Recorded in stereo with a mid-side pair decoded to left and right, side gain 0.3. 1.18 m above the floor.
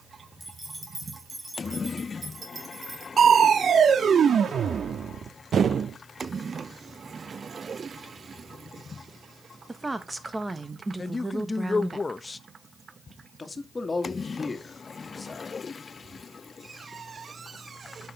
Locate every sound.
0.4 s keys jangling: 15° right, 3.5 m; by 3.1 s 55° right, 3.5 m
3.2 s crushing: 70° right, 0.5 m
9.7 s a woman speaking: 20° right, 1.5 m
11.0 s a woman speaking: 35° left, 0.8 m
13.4 s a man speaking: 40° left, 2 m